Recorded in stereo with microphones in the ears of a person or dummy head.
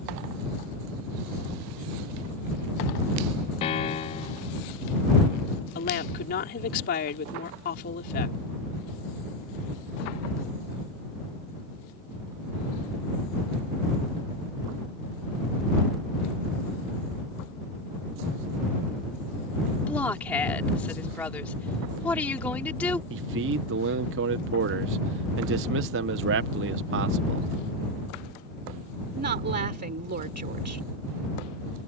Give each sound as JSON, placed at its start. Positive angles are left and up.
{"t": 3.6, "sound": "a piano", "side_deg": 30}
{"t": 5.8, "sound": "a woman speaking", "side_deg": 50}
{"t": 19.9, "sound": "a woman speaking", "side_deg": 10}
{"t": 23.1, "sound": "a man speaking", "side_deg": -65}
{"t": 29.1, "sound": "a woman speaking", "side_deg": -45}